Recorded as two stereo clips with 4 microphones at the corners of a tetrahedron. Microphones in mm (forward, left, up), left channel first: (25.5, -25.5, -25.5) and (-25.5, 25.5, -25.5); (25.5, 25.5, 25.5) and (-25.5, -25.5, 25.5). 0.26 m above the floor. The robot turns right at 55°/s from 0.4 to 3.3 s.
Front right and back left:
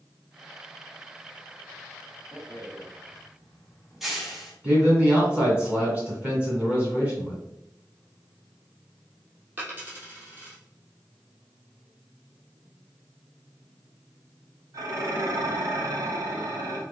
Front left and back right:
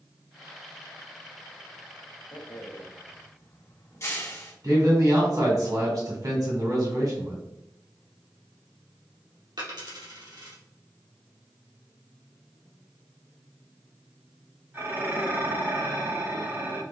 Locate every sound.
2.3 s a rattle: 5° right, 1.2 m; by 4.5 s 50° left, 1.2 m
4.6 s a man speaking: 155° right, 2.5 m
9.6 s a dropped coin: 160° right, 2.5 m
14.7 s dishes clattering: 170° left, 1.7 m